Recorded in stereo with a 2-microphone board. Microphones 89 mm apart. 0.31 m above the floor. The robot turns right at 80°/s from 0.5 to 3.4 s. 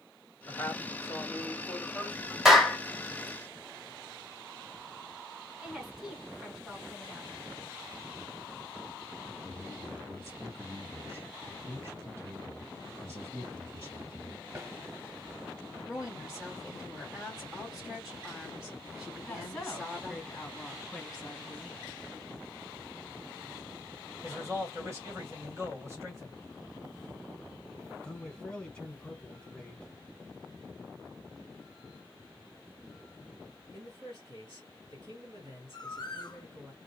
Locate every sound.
0.5 s a man speaking: 45° left, 2.0 m; by 2.4 s 165° right, 2.0 m
2.5 s a clap: 5° right (ahead or behind), 1.1 m; by 2.8 s 10° left (ahead or behind), 1.1 m
5.6 s a woman speaking: 15° right (ahead or behind), 1.5 m
9.4 s a man speaking: 30° right (ahead or behind), 1.9 m
14.6 s a snare drum: 30° right (ahead or behind), 1.2 m
15.9 s a woman speaking: 5° right (ahead or behind), 1.5 m
19.3 s a woman speaking: 5° left (ahead or behind), 2.0 m
24.2 s a man speaking: 35° right (ahead or behind), 1.7 m
28.0 s a man speaking: 10° left (ahead or behind), 1.3 m
33.7 s a man speaking: 50° right (ahead or behind), 1.9 m
35.7 s a bird: 55° left (ahead or behind), 0.9 m